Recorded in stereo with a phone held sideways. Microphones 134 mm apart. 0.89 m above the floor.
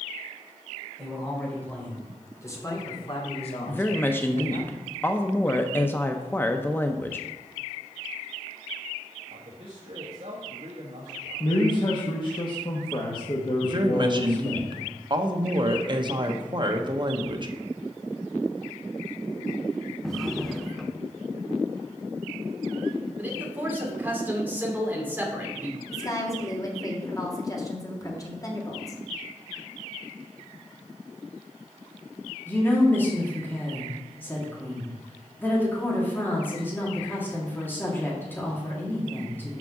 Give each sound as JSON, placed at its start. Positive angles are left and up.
{"t": 1.0, "sound": "a man speaking", "side_deg": 5, "distance_m": 4.0}
{"t": 3.7, "sound": "a woman speaking", "side_deg": 15, "distance_m": 0.5}
{"t": 9.3, "sound": "a man speaking", "side_deg": -50, "distance_m": 1.4}
{"t": 11.4, "sound": "a man speaking", "side_deg": 35, "distance_m": 1.1}
{"t": 13.6, "sound": "a woman speaking", "side_deg": -35, "distance_m": 0.9}
{"t": 20.0, "sound": "a drawer", "side_deg": 5, "distance_m": 0.7}
{"t": 23.2, "sound": "a man speaking", "side_deg": -15, "distance_m": 2.0}
{"t": 25.9, "sound": "a woman speaking", "side_deg": 25, "distance_m": 1.8}
{"t": 32.5, "sound": "a woman speaking", "side_deg": 15, "distance_m": 1.9}